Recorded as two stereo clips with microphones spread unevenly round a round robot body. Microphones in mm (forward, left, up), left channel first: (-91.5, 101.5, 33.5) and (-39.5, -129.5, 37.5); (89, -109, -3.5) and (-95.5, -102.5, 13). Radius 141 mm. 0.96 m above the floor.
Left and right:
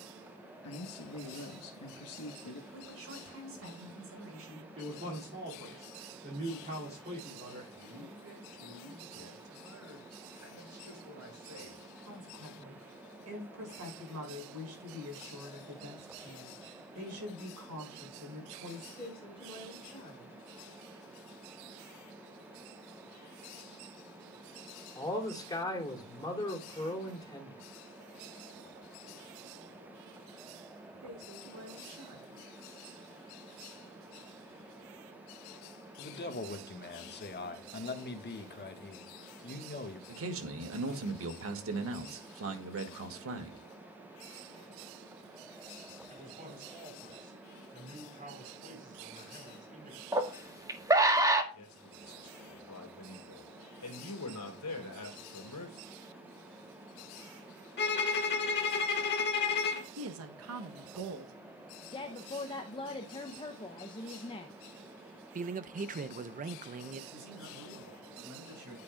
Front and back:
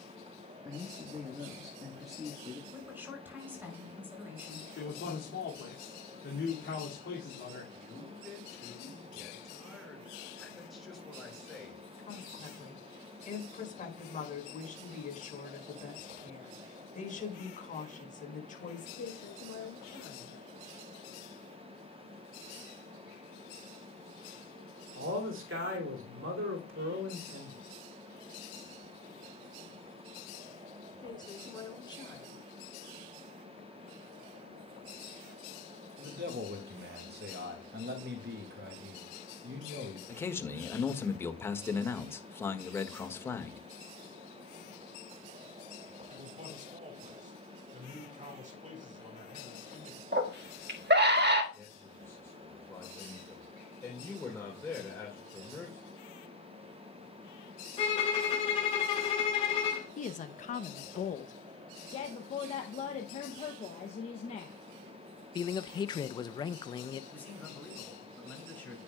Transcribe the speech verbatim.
I instantly rose and proceeded with a short time spent in consideration. It was one small place. The new palace places are it. That's just what I say. Consequently, if prospective mothers wish to be assured of the best care, they should be cautious in the choice of the right child. All the sky was mother of pearl and tender. The devil with you, man, say I, and let me be, cried he. You know you. Occasionally, an automobile passed in and out, flying the Red Cross flag. And you were not there to ask for mercy. He is uncommonly bold. Dead before that blood had turned purple as in his neck. Feeling of hatred was rankling. It seemed unbelievable. The lens assured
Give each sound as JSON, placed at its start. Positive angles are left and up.
{"t": 0.6, "sound": "a man speaking", "azimuth_deg": 100, "distance_m": 1.2}
{"t": 2.7, "sound": "a woman speaking", "azimuth_deg": -100, "distance_m": 6.0}
{"t": 4.8, "sound": "a man speaking", "azimuth_deg": -20, "distance_m": 2.5}
{"t": 7.8, "sound": "a man speaking", "azimuth_deg": -90, "distance_m": 6.5}
{"t": 12.0, "sound": "a woman speaking", "azimuth_deg": -45, "distance_m": 5.0}
{"t": 19.0, "sound": "a woman speaking", "azimuth_deg": 30, "distance_m": 2.5}
{"t": 24.9, "sound": "a man speaking", "azimuth_deg": 175, "distance_m": 3.0}
{"t": 31.0, "sound": "a woman speaking", "azimuth_deg": -65, "distance_m": 2.0}
{"t": 36.0, "sound": "a man speaking", "azimuth_deg": 140, "distance_m": 1.3}
{"t": 40.1, "sound": "a man speaking", "azimuth_deg": -75, "distance_m": 1.5}
{"t": 46.1, "sound": "a man speaking", "azimuth_deg": -130, "distance_m": 3.5}
{"t": 50.1, "sound": "a scream", "azimuth_deg": -155, "distance_m": 1.9}
{"t": 51.5, "sound": "a man speaking", "azimuth_deg": 80, "distance_m": 3.0}
{"t": 57.8, "sound": "a violin", "azimuth_deg": 60, "distance_m": 1.5}
{"t": 60.0, "sound": "a woman speaking", "azimuth_deg": -50, "distance_m": 0.8}
{"t": 61.9, "sound": "a woman speaking", "azimuth_deg": 40, "distance_m": 0.6}
{"t": 65.3, "sound": "a man speaking", "azimuth_deg": -45, "distance_m": 0.5}
{"t": 67.1, "sound": "a man speaking", "azimuth_deg": -85, "distance_m": 6.5}